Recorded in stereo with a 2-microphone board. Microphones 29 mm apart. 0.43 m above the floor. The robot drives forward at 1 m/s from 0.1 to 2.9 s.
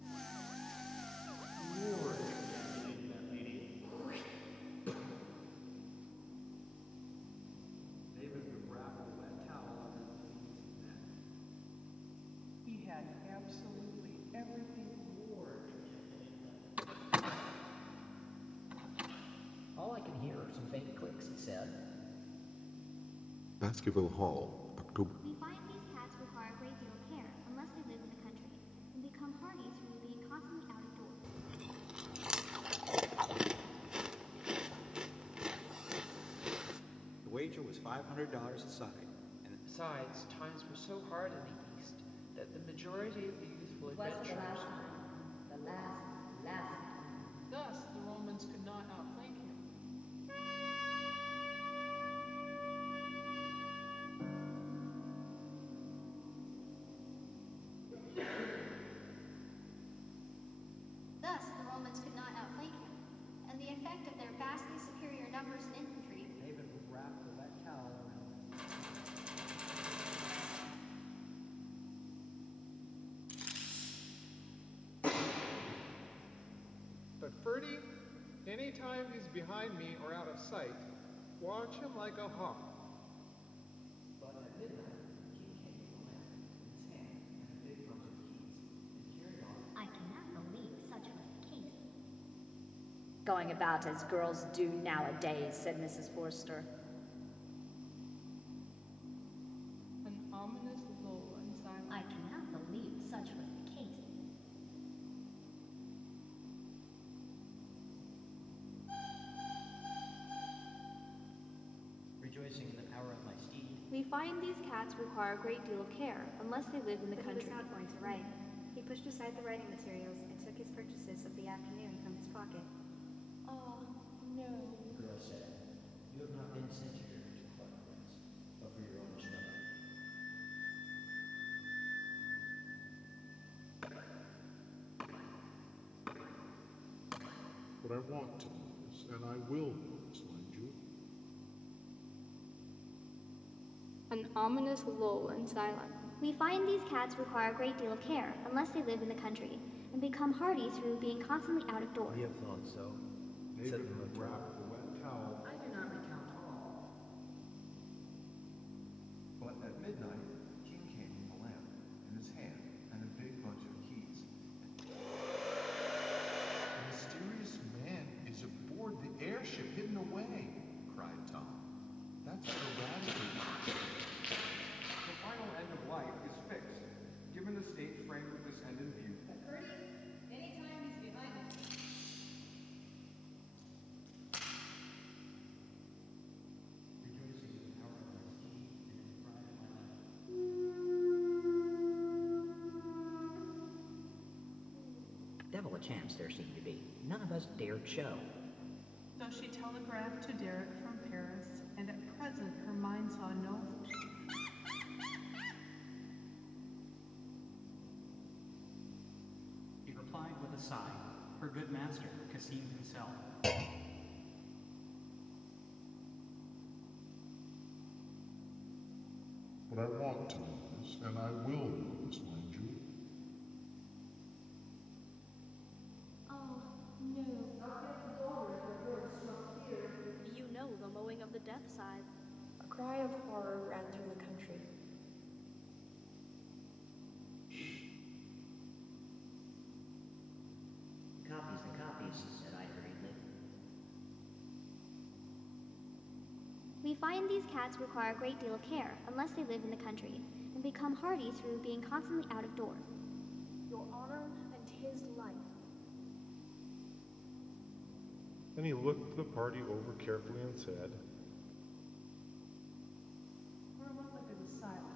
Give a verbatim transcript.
David would wrap a wet towel under the baby's neck. He had absolutely everything Ward. All I can hear are some faint clicks, he said. Baskerville Hall, October. We find these cats require a great deal of care unless they live in the country and become hardy through being constantly out of doors. The wager was five hundred dollars a side. And besides, times were so hard in the East that the majority of the youthful adventurers... The last time. The last, last time. Thus, the Romans could not outflank him. Thus, the Romans could not outflank him, and the effect of their vastly superior numbers in infantry... David would wrap the wet towel around him. But Ferdy, anytime he's behind me or out of sight, watch him like a hawk. But at midnight, King came with a lamp in his hand and a big bunch of keys, and carried on. I cannot believe such was the case. Going about as girls do nowadays, said Missus Forster. An ominous lull inside. I cannot believe such was the case. Rejoicing in the power of my steed. We find these cats require a great deal of care unless they live in the but country. He was not going to write. He pushed aside the writing materials and took his purchases of the afternoon from his pocket. Ah, no, the girl said. You have not been sent here to collect things, but for your own instruction. What I want to know is, and I will know this, mind you. An ominous lull and silence. We find these cats require a great deal of care unless they live in the country and become hardy through being constantly out of doors. We have thought so. David would wrap the wet towel. I do not recount all. But at midnight, King came with a lamp in his hand and a big bunch of keys. A mysterious man is aboard the airship hidden away, cried Tom. That's Sir Radford. The final end of life is fixed, given the state framed with this end in view. But Ferdy, anytime he's behind me. Rejoicing in the power of my steed and in the pride of my life. Devil a chance there seemed to be. None of us dared show. So she telegraphed to Derek from Paris, and at present her mind saw no... He replied with a sigh, her good master, Cassim himself. What I want to know is, and I will know this, mind you. Oh, no. I'll get this over if the girls stop here. You know the mowing of the death scythe. A cry of horror ran through the country. The copies, the copies, said I hurriedly. We find these cats require a great deal of care unless they live in the country and become hardy through being constantly out of doors. Your honor and his life. Then he looked the party over carefully and said, for a moment there was silence.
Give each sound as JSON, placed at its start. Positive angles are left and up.
{"t": 1.6, "sound": "a man speaking", "side_deg": 45, "distance_m": 3.0}
{"t": 3.8, "sound": "throat clearing", "side_deg": 75, "distance_m": 4.5}
{"t": 8.1, "sound": "a man speaking", "side_deg": 10, "distance_m": 5.0}
{"t": 12.7, "sound": "a woman speaking", "side_deg": -25, "distance_m": 3.5}
{"t": 15.0, "sound": "a man speaking", "side_deg": 70, "distance_m": 5.0}
{"t": 16.8, "sound": "a door slam", "side_deg": -55, "distance_m": 2.5}
{"t": 19.8, "sound": "a man speaking", "side_deg": 30, "distance_m": 1.5}
{"t": 23.6, "sound": "a man speaking", "side_deg": 20, "distance_m": 0.7}
{"t": 25.2, "sound": "a woman speaking", "side_deg": 0, "distance_m": 3.0}
{"t": 31.2, "sound": "chewing", "side_deg": -25, "distance_m": 0.6}
{"t": 37.2, "sound": "a man speaking", "side_deg": -5, "distance_m": 1.2}
{"t": 39.7, "sound": "a woman speaking", "side_deg": 40, "distance_m": 1.6}
{"t": 43.9, "sound": "a woman speaking", "side_deg": 40, "distance_m": 6.0}
{"t": 47.5, "sound": "a woman speaking", "side_deg": 0, "distance_m": 2.0}
{"t": 50.3, "sound": "a trumpet", "side_deg": -5, "distance_m": 2.0}
{"t": 54.2, "sound": "a piano", "side_deg": -45, "distance_m": 1.3}
{"t": 57.9, "sound": "a sneeze", "side_deg": 55, "distance_m": 5.0}
{"t": 61.2, "sound": "a woman speaking", "side_deg": 25, "distance_m": 3.0}
{"t": 66.4, "sound": "a man speaking", "side_deg": 45, "distance_m": 3.0}
{"t": 68.5, "sound": "keys jangling", "side_deg": -35, "distance_m": 1.1}
{"t": 73.3, "sound": "tape being pulled", "side_deg": 70, "distance_m": 7.5}
{"t": 75.0, "sound": "a gunshot", "side_deg": 65, "distance_m": 9.5}
{"t": 77.2, "sound": "a woman speaking", "side_deg": 45, "distance_m": 1.0}
{"t": 84.2, "sound": "a man speaking", "side_deg": 80, "distance_m": 9.5}
{"t": 89.8, "sound": "a woman speaking", "side_deg": -45, "distance_m": 3.0}
{"t": 93.3, "sound": "a woman speaking", "side_deg": -5, "distance_m": 1.1}
{"t": 100.0, "sound": "a woman speaking", "side_deg": -30, "distance_m": 2.0}
{"t": 101.9, "sound": "a woman speaking", "side_deg": 15, "distance_m": 2.5}
{"t": 108.9, "sound": "an alarm clock", "side_deg": 70, "distance_m": 8.5}
{"t": 112.2, "sound": "a man speaking", "side_deg": 55, "distance_m": 2.5}
{"t": 113.9, "sound": "a woman speaking", "side_deg": 30, "distance_m": 1.3}
{"t": 117.2, "sound": "a woman speaking", "side_deg": -30, "distance_m": 1.2}
{"t": 123.4, "sound": "a woman speaking", "side_deg": 5, "distance_m": 3.0}
{"t": 124.9, "sound": "a man speaking", "side_deg": 55, "distance_m": 8.5}
{"t": 129.2, "sound": "a flute", "side_deg": 75, "distance_m": 4.0}
{"t": 133.8, "sound": "chopping", "side_deg": 10, "distance_m": 3.5}
{"t": 137.8, "sound": "a man speaking", "side_deg": -20, "distance_m": 1.2}
{"t": 144.1, "sound": "a woman speaking", "side_deg": -35, "distance_m": 1.0}
{"t": 146.2, "sound": "a woman speaking", "side_deg": 20, "distance_m": 1.1}
{"t": 152.1, "sound": "a man speaking", "side_deg": 55, "distance_m": 1.5}
{"t": 153.6, "sound": "a man speaking", "side_deg": 50, "distance_m": 4.0}
{"t": 155.4, "sound": "a man speaking", "side_deg": 5, "distance_m": 5.0}
{"t": 159.4, "sound": "a man speaking", "side_deg": 50, "distance_m": 3.0}
{"t": 164.8, "sound": "a hair dryer", "side_deg": 10, "distance_m": 6.0}
{"t": 166.8, "sound": "a man speaking", "side_deg": 25, "distance_m": 2.5}
{"t": 172.4, "sound": "crumpling", "side_deg": 60, "distance_m": 9.5}
{"t": 175.0, "sound": "a man speaking", "side_deg": 70, "distance_m": 3.0}
{"t": 179.3, "sound": "a woman speaking", "side_deg": 80, "distance_m": 7.5}
{"t": 181.5, "sound": "tape being pulled", "side_deg": 80, "distance_m": 8.0}
{"t": 187.0, "sound": "a man speaking", "side_deg": 50, "distance_m": 3.5}
{"t": 190.3, "sound": "a clunk", "side_deg": 30, "distance_m": 0.7}
{"t": 195.5, "sound": "a man speaking", "side_deg": -40, "distance_m": 1.1}
{"t": 199.2, "sound": "a woman speaking", "side_deg": 0, "distance_m": 3.0}
{"t": 203.8, "sound": "a squeak", "side_deg": 25, "distance_m": 1.0}
{"t": 209.9, "sound": "a man speaking", "side_deg": 35, "distance_m": 4.0}
{"t": 213.4, "sound": "a clunk", "side_deg": 15, "distance_m": 0.6}
{"t": 219.7, "sound": "a man speaking", "side_deg": -20, "distance_m": 2.5}
{"t": 226.3, "sound": "a woman speaking", "side_deg": 15, "distance_m": 4.0}
{"t": 227.6, "sound": "a woman speaking", "side_deg": 70, "distance_m": 6.5}
{"t": 230.2, "sound": "a woman speaking", "side_deg": 5, "distance_m": 0.9}
{"t": 232.6, "sound": "a woman speaking", "side_deg": -30, "distance_m": 2.0}
{"t": 237.5, "sound": "whispering", "side_deg": -5, "distance_m": 0.8}
{"t": 241.2, "sound": "a man speaking", "side_deg": 60, "distance_m": 5.5}
{"t": 246.8, "sound": "a woman speaking", "side_deg": 10, "distance_m": 0.8}
{"t": 253.7, "sound": "a woman speaking", "side_deg": -15, "distance_m": 1.5}
{"t": 258.6, "sound": "a man speaking", "side_deg": -45, "distance_m": 1.0}
{"t": 263.8, "sound": "a woman speaking", "side_deg": 65, "distance_m": 3.0}